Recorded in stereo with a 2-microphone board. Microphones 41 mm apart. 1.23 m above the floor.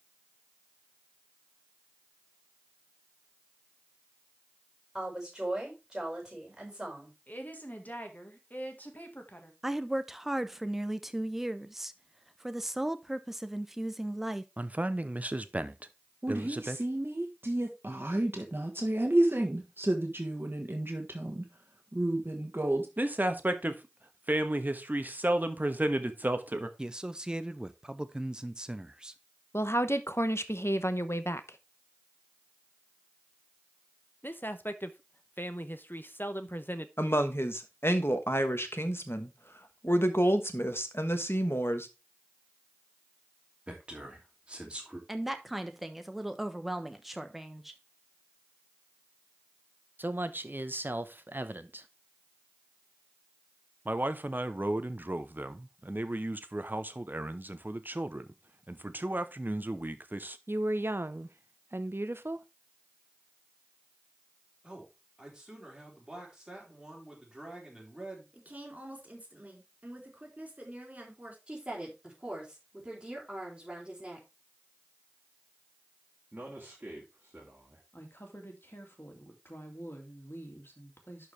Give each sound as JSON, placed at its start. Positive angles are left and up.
{"t": 5.0, "sound": "a woman speaking", "side_deg": -15, "distance_m": 6.0}
{"t": 7.3, "sound": "a woman speaking", "side_deg": 40, "distance_m": 1.7}
{"t": 9.6, "sound": "a woman speaking", "side_deg": -10, "distance_m": 0.6}
{"t": 14.6, "sound": "a man speaking", "side_deg": -35, "distance_m": 0.7}
{"t": 16.2, "sound": "a woman speaking", "side_deg": -55, "distance_m": 1.6}
{"t": 17.8, "sound": "a woman speaking", "side_deg": -60, "distance_m": 1.5}
{"t": 23.0, "sound": "a man speaking", "side_deg": -45, "distance_m": 1.2}
{"t": 26.8, "sound": "a man speaking", "side_deg": -20, "distance_m": 0.6}
{"t": 29.5, "sound": "a woman speaking", "side_deg": 80, "distance_m": 0.7}
{"t": 34.2, "sound": "a man speaking", "side_deg": 50, "distance_m": 0.9}
{"t": 37.0, "sound": "a woman speaking", "side_deg": 65, "distance_m": 1.2}
{"t": 43.7, "sound": "a man speaking", "side_deg": -25, "distance_m": 3.0}
{"t": 45.1, "sound": "a woman speaking", "side_deg": -5, "distance_m": 1.2}
{"t": 50.0, "sound": "a man speaking", "side_deg": -50, "distance_m": 0.8}
{"t": 53.9, "sound": "a man speaking", "side_deg": -50, "distance_m": 0.8}
{"t": 60.5, "sound": "a woman speaking", "side_deg": -65, "distance_m": 0.7}
{"t": 64.6, "sound": "a man speaking", "side_deg": -15, "distance_m": 3.5}
{"t": 68.3, "sound": "a woman speaking", "side_deg": -40, "distance_m": 3.5}
{"t": 71.5, "sound": "a woman speaking", "side_deg": -20, "distance_m": 3.0}
{"t": 76.3, "sound": "a man speaking", "side_deg": -35, "distance_m": 2.0}
{"t": 77.9, "sound": "a woman speaking", "side_deg": 60, "distance_m": 2.5}